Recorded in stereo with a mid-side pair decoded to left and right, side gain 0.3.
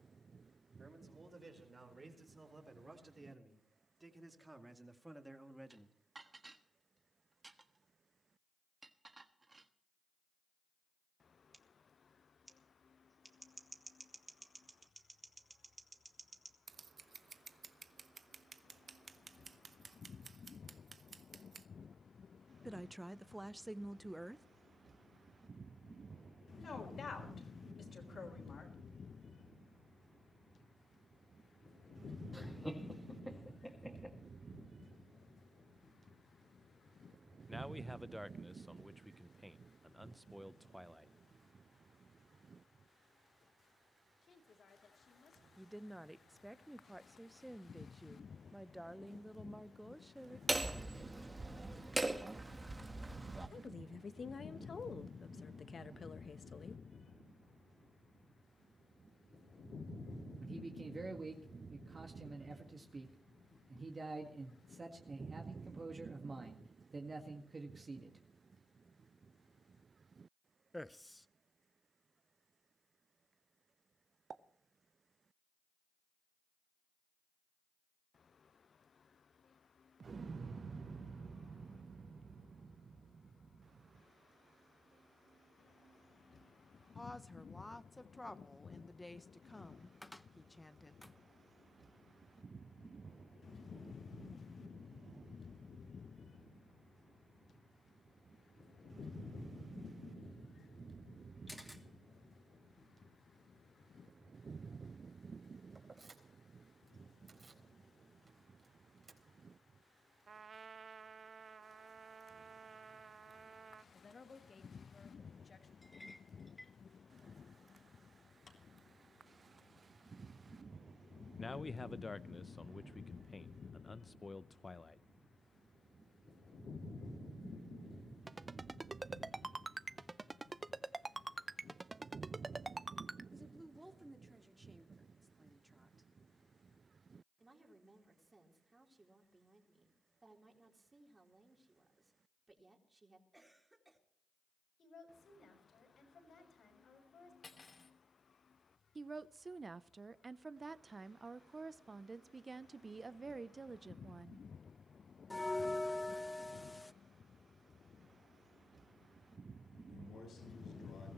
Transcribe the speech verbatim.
Sherman's whole division now raised itself up and rushed at the enemy. Dick and his comrades in the front of their own regiment. Could I try the flash signal to Earth? No doubt, Mister Crow remarked. Now we have a darkness on which we can paint an unspoiled twilight. Chances are that she must... You did not expect me quite so soon, did you? My darling little Margosha. I believe everything I am told, observed the caterpillar hastily. He became very weak. It cost him an effort to speak, and he died in such a happy composure of mind that nothing could exceed it. Yes. Cause her lots of trouble in the days to come, he chanted. The venerable gatekeeper with injection. Now we have a darkness on which we can paint an unspoiled twilight. There's a blue wolf in the treasure chamber, exclaimed Trot. And I have remembered since how she walked behind me, that I might not see how lame she was. But yet she had... He wrote soon after, and from that time our first... He wrote soon after, and from that time our correspondence began to be a very diligent one. Morrison was drawn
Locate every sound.
0.8 s a man speaking: 45° right, 5.5 m; by 6.0 s 5° right, 1.9 m
5.7 s dishes clattering: 35° right, 1.3 m
11.5 s scissors: 25° right, 1.6 m
16.7 s scissors: 60° right, 0.8 m
22.6 s a woman speaking: 20° right, 0.6 m
26.5 s a woman speaking: 60° left, 5 m
32.3 s laughter: 5° right, 2 m
37.5 s a man speaking: 10° right, 0.8 m
44.2 s a woman speaking: 65° left, 3 m
45.6 s a woman speaking: 10° right, 0.8 m
50.5 s hammering: 30° right, 1.4 m
53.5 s a woman speaking: 50° left, 1.0 m
60.4 s a man speaking: 45° right, 1.9 m
70.7 s a man speaking: 5° left, 0.6 m
74.3 s a pop: 60° right, 0.7 m
80.0 s an explosion: 60° right, 1.0 m
87.0 s a woman speaking: 15° left, 1.0 m
90.0 s a cupboard door: 5° left, 0.7 m
101.5 s a camera shutter: straight ahead, 3 m
105.8 s keys jangling: 50° right, 4 m
110.3 s a trumpet: 60° right, 0.6 m
113.9 s a woman speaking: 45° left, 1.4 m
115.8 s a clink: 10° left, 2 m
118.5 s a clap: 60° left, 3.5 m
121.4 s a man speaking: 35° left, 0.5 m
128.3 s a ringtone: 35° right, 0.5 m
133.3 s a woman speaking: 20° right, 2.5 m
137.4 s a woman speaking: 35° right, 4 m
143.3 s a cough: 20° right, 3.5 m
144.8 s a woman speaking: 70° left, 6.5 m
147.4 s cutlery clinking: 45° left, 2.5 m
148.9 s a woman speaking: 45° right, 0.6 m
155.3 s a bell: 15° left, 0.5 m
159.9 s a man speaking: 70° left, 7.5 m